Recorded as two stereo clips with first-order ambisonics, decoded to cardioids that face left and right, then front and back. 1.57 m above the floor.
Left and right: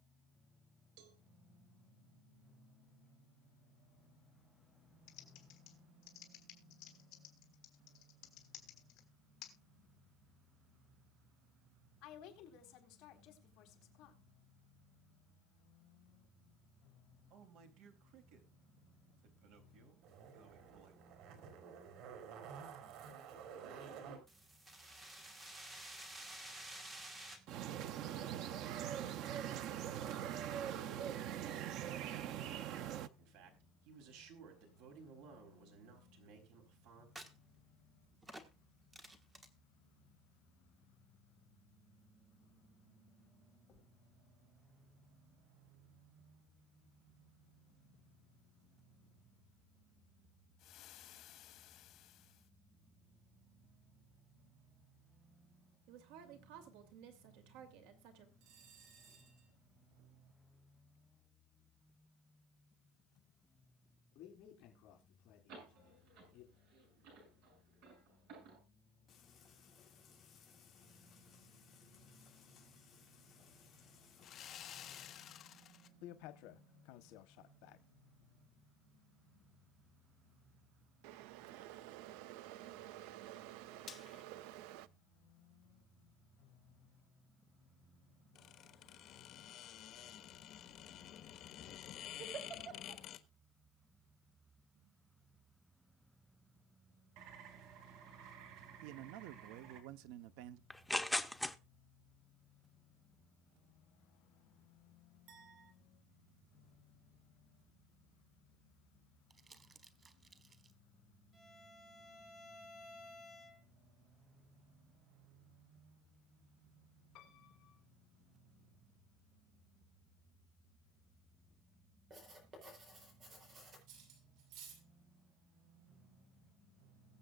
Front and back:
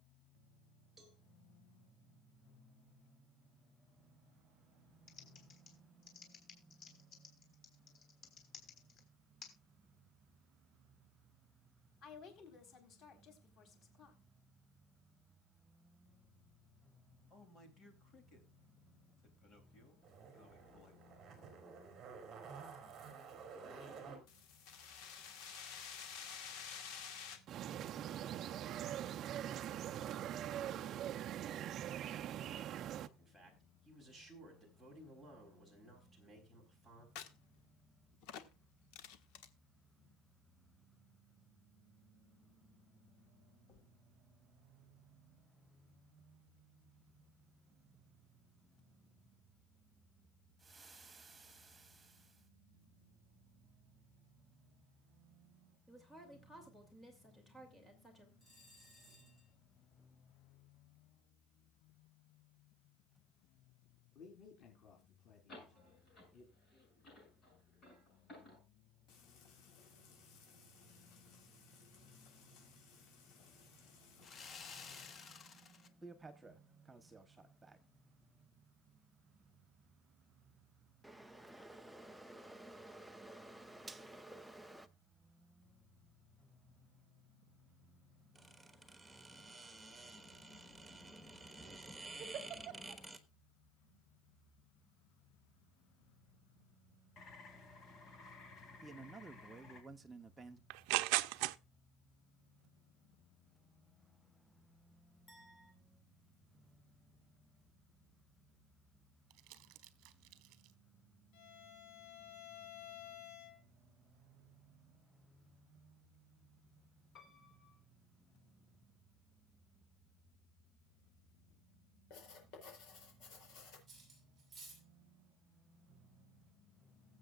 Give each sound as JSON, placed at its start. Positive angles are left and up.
{"t": 1.0, "sound": "a cowbell", "azimuth_deg": -100, "distance_m": 2.5}
{"t": 5.1, "sound": "typing on a keyboard", "azimuth_deg": 50, "distance_m": 3.0}
{"t": 12.0, "sound": "a woman speaking", "azimuth_deg": 45, "distance_m": 4.0}
{"t": 17.3, "sound": "a man speaking", "azimuth_deg": -60, "distance_m": 3.0}
{"t": 20.0, "sound": "a zipper", "azimuth_deg": -115, "distance_m": 3.5}
{"t": 24.3, "sound": "keys jangling", "azimuth_deg": -15, "distance_m": 2.0}
{"t": 27.5, "sound": "a bird", "azimuth_deg": -130, "distance_m": 0.6}
{"t": 33.2, "sound": "a man speaking", "azimuth_deg": -85, "distance_m": 4.0}
{"t": 37.1, "sound": "a crack", "azimuth_deg": -10, "distance_m": 1.4}
{"t": 43.7, "sound": "a thud", "azimuth_deg": 25, "distance_m": 3.0}
{"t": 50.6, "sound": "frying", "azimuth_deg": 105, "distance_m": 1.2}
{"t": 55.9, "sound": "a woman speaking", "azimuth_deg": -85, "distance_m": 2.5}
{"t": 58.4, "sound": "a bell", "azimuth_deg": -80, "distance_m": 4.5}
{"t": 64.2, "sound": "a man speaking", "azimuth_deg": 45, "distance_m": 3.5}
{"t": 65.5, "sound": "a door slam", "azimuth_deg": -65, "distance_m": 7.5}
{"t": 69.1, "sound": "frying", "azimuth_deg": 20, "distance_m": 5.5}
{"t": 74.2, "sound": "sawing", "azimuth_deg": 50, "distance_m": 0.8}
{"t": 76.0, "sound": "a man speaking", "azimuth_deg": 100, "distance_m": 1.0}
{"t": 81.0, "sound": "boiling", "azimuth_deg": -90, "distance_m": 0.5}
{"t": 83.9, "sound": "frying", "azimuth_deg": 110, "distance_m": 0.6}
{"t": 88.3, "sound": "a squeak", "azimuth_deg": 95, "distance_m": 1.1}
{"t": 92.2, "sound": "a giggle", "azimuth_deg": -130, "distance_m": 2.0}
{"t": 97.2, "sound": "a bird", "azimuth_deg": -60, "distance_m": 2.5}
{"t": 98.8, "sound": "a man speaking", "azimuth_deg": -100, "distance_m": 0.9}
{"t": 100.7, "sound": "tearing paper", "azimuth_deg": 180, "distance_m": 0.5}
{"t": 105.3, "sound": "a clink", "azimuth_deg": -75, "distance_m": 3.5}
{"t": 109.3, "sound": "crumpling", "azimuth_deg": -160, "distance_m": 1.1}
{"t": 111.3, "sound": "a violin", "azimuth_deg": -10, "distance_m": 2.0}
{"t": 117.2, "sound": "a piano", "azimuth_deg": 50, "distance_m": 3.5}
{"t": 122.1, "sound": "writing", "azimuth_deg": -30, "distance_m": 5.0}
{"t": 123.9, "sound": "cutlery clinking", "azimuth_deg": -100, "distance_m": 7.0}